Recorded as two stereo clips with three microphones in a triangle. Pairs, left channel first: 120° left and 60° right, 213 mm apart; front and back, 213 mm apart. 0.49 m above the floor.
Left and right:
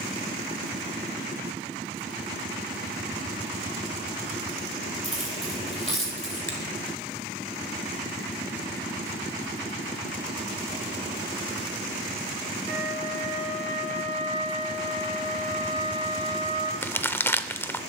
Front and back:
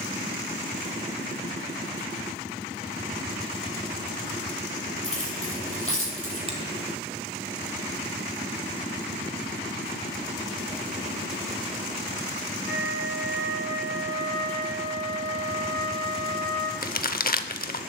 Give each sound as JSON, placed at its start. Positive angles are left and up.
{"t": 5.0, "sound": "keys jangling", "azimuth_deg": 60, "distance_m": 8.5}
{"t": 6.5, "sound": "a finger snap", "azimuth_deg": 120, "distance_m": 2.5}
{"t": 12.7, "sound": "a flute", "azimuth_deg": 175, "distance_m": 3.5}
{"t": 16.8, "sound": "crumpling", "azimuth_deg": 40, "distance_m": 0.6}